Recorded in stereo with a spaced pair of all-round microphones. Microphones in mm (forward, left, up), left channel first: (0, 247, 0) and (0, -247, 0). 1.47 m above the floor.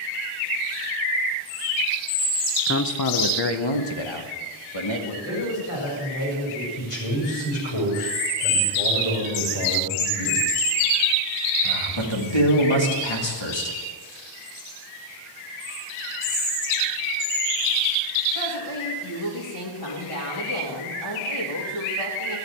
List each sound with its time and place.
2.7 s a man speaking: 25° left (ahead or behind), 0.5 m; by 5.1 s 70° left (ahead or behind), 2.0 m
5.2 s a man speaking: 10° right (ahead or behind), 5 m
6.8 s a man speaking: 85° left, 4.5 m
11.6 s a man speaking: 60° left (ahead or behind), 2.5 m
18.4 s a woman speaking: 75° left (ahead or behind), 3 m